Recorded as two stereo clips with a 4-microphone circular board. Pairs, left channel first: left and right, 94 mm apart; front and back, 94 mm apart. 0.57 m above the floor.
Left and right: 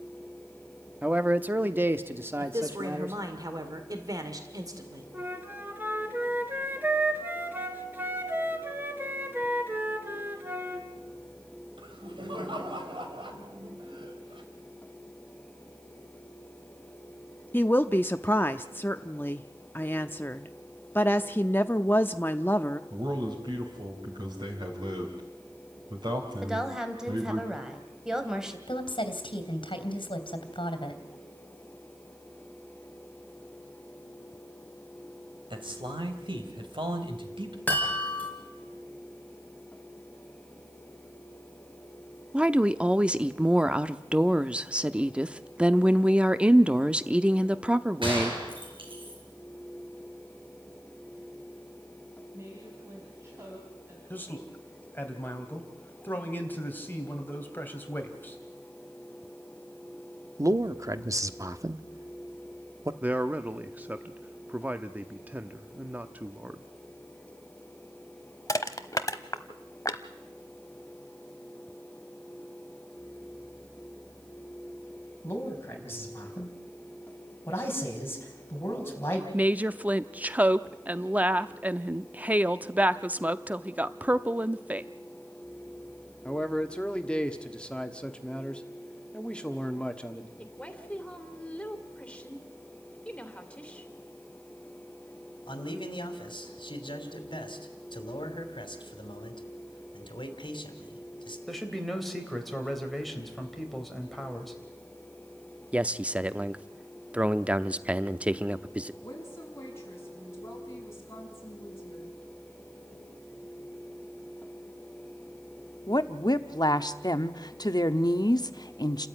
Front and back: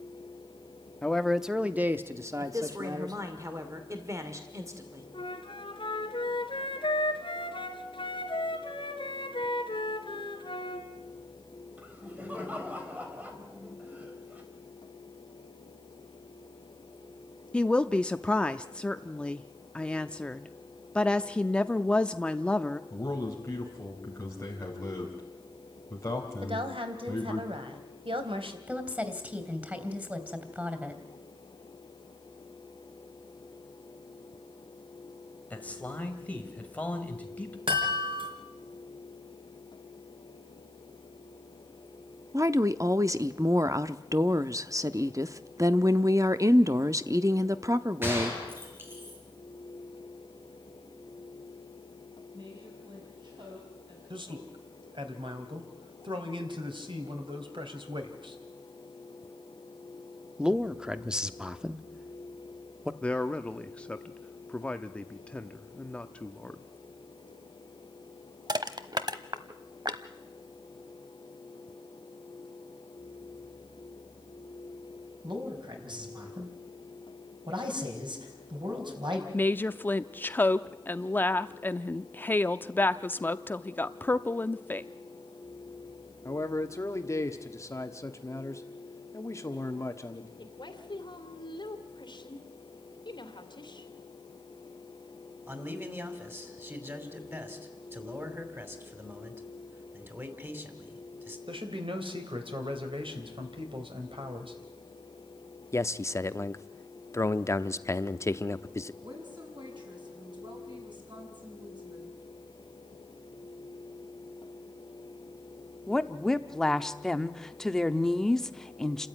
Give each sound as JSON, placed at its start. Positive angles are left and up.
{"t": 1.0, "sound": "a man speaking", "azimuth_deg": -55, "distance_m": 0.8}
{"t": 2.4, "sound": "a man speaking", "azimuth_deg": -130, "distance_m": 2.0}
{"t": 5.1, "sound": "a flute", "azimuth_deg": -20, "distance_m": 1.9}
{"t": 11.8, "sound": "laughter", "azimuth_deg": -105, "distance_m": 3.5}
{"t": 17.5, "sound": "a woman speaking", "azimuth_deg": 60, "distance_m": 0.6}
{"t": 22.9, "sound": "a man speaking", "azimuth_deg": -60, "distance_m": 3.5}
{"t": 26.4, "sound": "a woman speaking", "azimuth_deg": -175, "distance_m": 2.5}
{"t": 28.7, "sound": "a woman speaking", "azimuth_deg": 110, "distance_m": 3.0}
{"t": 35.5, "sound": "a man speaking", "azimuth_deg": -70, "distance_m": 3.0}
{"t": 37.7, "sound": "a chime", "azimuth_deg": 160, "distance_m": 4.0}
{"t": 42.3, "sound": "a woman speaking", "azimuth_deg": -160, "distance_m": 0.8}
{"t": 48.0, "sound": "a gunshot", "azimuth_deg": -115, "distance_m": 6.5}
{"t": 52.3, "sound": "a woman speaking", "azimuth_deg": -150, "distance_m": 4.0}
{"t": 54.1, "sound": "a man speaking", "azimuth_deg": 160, "distance_m": 3.0}
{"t": 60.4, "sound": "a man speaking", "azimuth_deg": -100, "distance_m": 0.9}
{"t": 63.0, "sound": "a man speaking", "azimuth_deg": -50, "distance_m": 0.7}
{"t": 68.5, "sound": "crushing", "azimuth_deg": 140, "distance_m": 0.9}
{"t": 75.2, "sound": "a man speaking", "azimuth_deg": 155, "distance_m": 4.5}
{"t": 79.3, "sound": "a woman speaking", "azimuth_deg": -40, "distance_m": 0.7}
{"t": 86.2, "sound": "a man speaking", "azimuth_deg": 20, "distance_m": 1.3}
{"t": 90.4, "sound": "a woman speaking", "azimuth_deg": 15, "distance_m": 2.5}
{"t": 95.5, "sound": "a man speaking", "azimuth_deg": 115, "distance_m": 3.0}
{"t": 101.5, "sound": "a man speaking", "azimuth_deg": 180, "distance_m": 3.0}
{"t": 105.7, "sound": "a man speaking", "azimuth_deg": -25, "distance_m": 0.7}
{"t": 109.0, "sound": "a woman speaking", "azimuth_deg": 150, "distance_m": 6.5}
{"t": 115.9, "sound": "a woman speaking", "azimuth_deg": 85, "distance_m": 0.9}